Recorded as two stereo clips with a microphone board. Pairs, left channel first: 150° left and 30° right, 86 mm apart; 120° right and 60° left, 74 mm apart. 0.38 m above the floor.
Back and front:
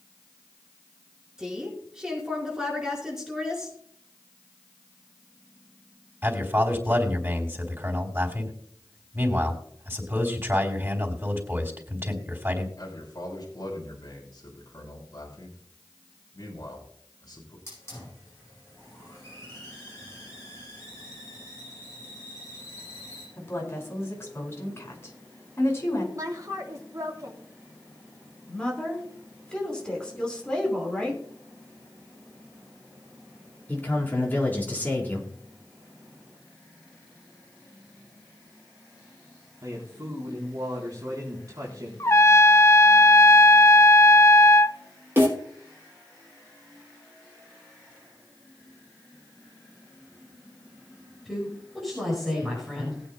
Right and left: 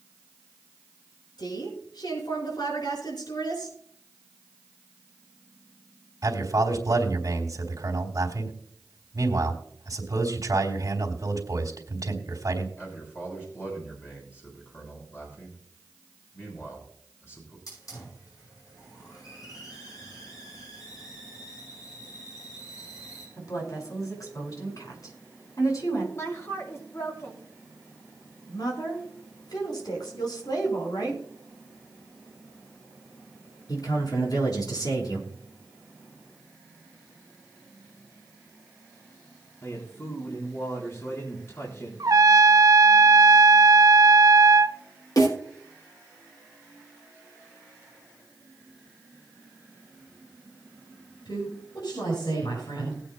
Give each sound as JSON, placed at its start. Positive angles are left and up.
{"t": 1.4, "sound": "a woman speaking", "azimuth_deg": -110, "distance_m": 5.0}
{"t": 6.2, "sound": "a man speaking", "azimuth_deg": 30, "distance_m": 3.0}
{"t": 12.8, "sound": "a man speaking", "azimuth_deg": -175, "distance_m": 3.5}
{"t": 17.7, "sound": "a hiss", "azimuth_deg": -155, "distance_m": 8.5}
{"t": 23.4, "sound": "a woman speaking", "azimuth_deg": -155, "distance_m": 4.5}
{"t": 26.1, "sound": "a woman speaking", "azimuth_deg": -75, "distance_m": 3.5}
{"t": 28.5, "sound": "a woman speaking", "azimuth_deg": -130, "distance_m": 4.5}
{"t": 33.7, "sound": "a man speaking", "azimuth_deg": -140, "distance_m": 4.0}
{"t": 39.6, "sound": "a man speaking", "azimuth_deg": -70, "distance_m": 4.0}
{"t": 42.0, "sound": "a trumpet", "azimuth_deg": 95, "distance_m": 0.7}
{"t": 45.2, "sound": "a snare drum", "azimuth_deg": -90, "distance_m": 5.0}
{"t": 51.2, "sound": "a woman speaking", "azimuth_deg": -120, "distance_m": 6.5}